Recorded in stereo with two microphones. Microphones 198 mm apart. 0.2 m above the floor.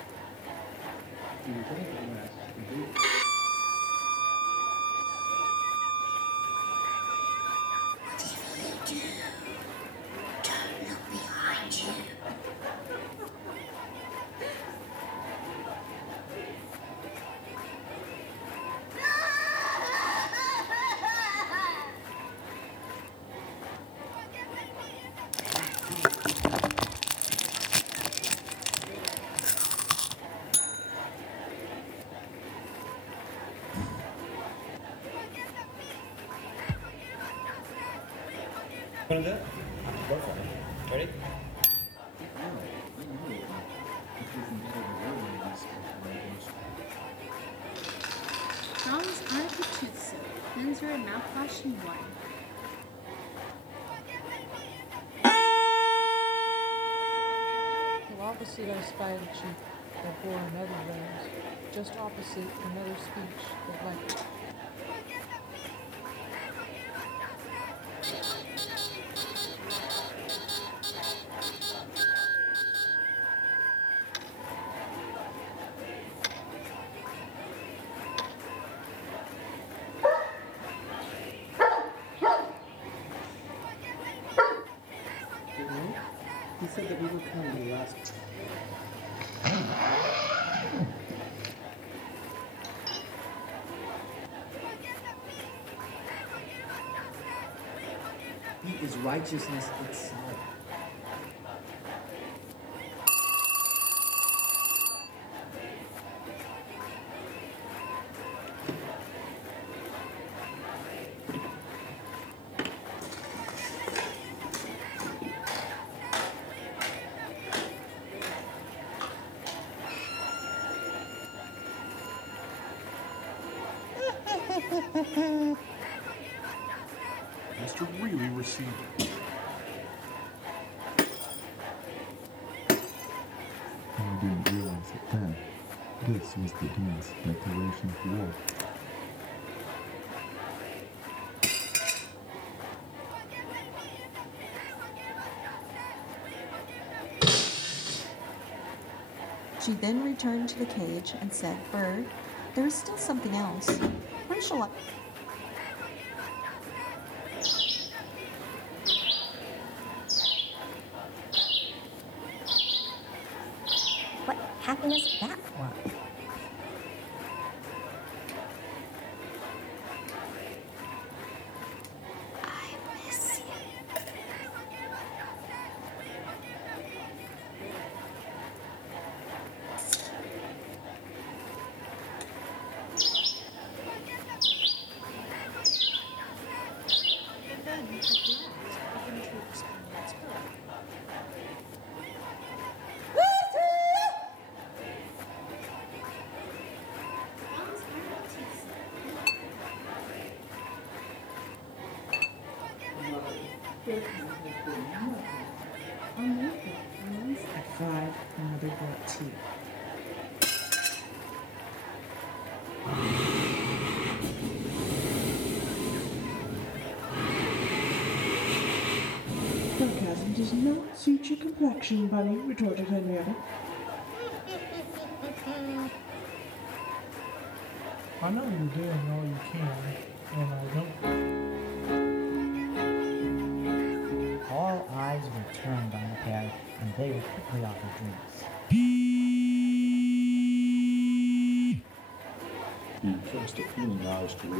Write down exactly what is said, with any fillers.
Go for it. Ready? Tom's Article Tooth Soap. Cleanser and mouthwash in one. The opposite of Spiderchi that bore another rose, just opposite another speech that liked it. He said that we were coming the last He is righteousness itself. Has to really receive it. I didn't realize at that this was the Dean's declaration of war. She then returned to the cage and said, "Bird, there is still something else. Where shall I?" What happiness is that for? I miss you. And then, at last, began to experience birth. I cried another brought tea. Sarcasm does not suit your complexion, Bunny, retorted Henrietta. I know you're doing all you can, and I don't. All eyes were turned on the pair, and they were quickly off their drinks. He cast a feeling eyes toward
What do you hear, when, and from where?
1.4 s a man speaking: 5° left (ahead or behind), 3.5 m
3.0 s a violin: 85° right, 0.5 m
8.1 s whispering: 45° left (ahead or behind), 9 m
12.2 s a giggle: 50° left (ahead or behind), 4 m
18.9 s crying: 10° right (ahead or behind), 3.5 m
25.3 s chewing: 5° left (ahead or behind), 0.7 m
30.5 s a buzzer: 30° right (ahead or behind), 0.6 m
33.7 s an explosion: 75° left (ahead or behind), 0.8 m
36.7 s a thud: 50° right (ahead or behind), 1.1 m
39.1 s a bicycle bell: 35° right (ahead or behind), 3 m
42.2 s a man speaking: 75° left (ahead or behind), 6 m
46.6 s ticking: 5° right (ahead or behind), 7.5 m
48.9 s a woman speaking: 60° left (ahead or behind), 2.5 m
55.2 s a violin: 10° left (ahead or behind), 1.0 m
58.1 s a woman speaking: 25° right (ahead or behind), 1.0 m
64.1 s breaking glass: 55° left (ahead or behind), 9.5 m
68.0 s an alarm: 70° left (ahead or behind), 9 m
72.0 s a flute: 30° right (ahead or behind), 1.7 m
74.1 s tapping: 60° left (ahead or behind), 2.5 m
80.0 s a dog barking: centre (ahead or behind), 7.5 m
85.6 s a man speaking: 60° left (ahead or behind), 6 m
88.0 s a zipper: 45° right (ahead or behind), 2 m
92.6 s cutlery clinking: 35° right (ahead or behind), 2 m
98.6 s a man speaking: 15° left (ahead or behind), 4.5 m
103.1 s a phone ringing: 25° right (ahead or behind), 0.7 m
108.5 s a drawer: 10° right (ahead or behind), 2.5 m
113.0 s footsteps: 15° right (ahead or behind), 6.5 m
119.8 s a violin: 45° left (ahead or behind), 4.5 m
124.0 s laughter: 15° left (ahead or behind), 1.1 m
127.6 s a man speaking: 10° right (ahead or behind), 1.2 m
129.0 s crushing: 30° left (ahead or behind), 3.5 m
131.0 s breaking glass: 45° left (ahead or behind), 1.1 m
134.0 s a man speaking: 5° left (ahead or behind), 1.3 m
138.5 s a finger snap: 10° left (ahead or behind), 0.8 m
141.4 s dishes clattering: 40° right (ahead or behind), 3 m
147.2 s breaking glass: 20° right (ahead or behind), 5.5 m
149.6 s a woman speaking: 20° left (ahead or behind), 1.3 m
153.7 s a thud: 70° left (ahead or behind), 3 m
157.4 s a bird: 80° left, 5 m
164.3 s a woman speaking: centre (ahead or behind), 1.4 m
165.8 s a finger snap: 20° left (ahead or behind), 1.9 m
172.4 s whispering: 5° right (ahead or behind), 3 m
173.9 s a dropped coin: 70° left (ahead or behind), 3 m
179.8 s a pop: 65° left (ahead or behind), 2.5 m
183.0 s a bird: 75° left (ahead or behind), 1.4 m
187.5 s a woman speaking: 40° left (ahead or behind), 3 m
193.2 s a scream: 15° right (ahead or behind), 1.2 m
197.5 s a woman speaking: 35° right (ahead or behind), 5.5 m
199.3 s a clink: 25° left (ahead or behind), 0.8 m
202.9 s a woman speaking: 20° left (ahead or behind), 8.5 m
206.2 s a woman speaking: 25° left (ahead or behind), 2.5 m
207.6 s a woman speaking: 45° right (ahead or behind), 3.5 m
210.4 s dishes clattering: 70° left (ahead or behind), 3.5 m
212.8 s breathing: 10° right (ahead or behind), 6.5 m
219.8 s a woman speaking: 50° left (ahead or behind), 2.5 m
224.1 s laughter: 30° left (ahead or behind), 2 m
228.2 s a man speaking: 25° right (ahead or behind), 1.9 m
231.0 s a piano: 30° left (ahead or behind), 3 m
234.5 s a man speaking: 5° right (ahead or behind), 1.1 m
238.7 s a phone buzzing: centre (ahead or behind), 0.6 m
243.0 s a man speaking: 25° left (ahead or behind), 4 m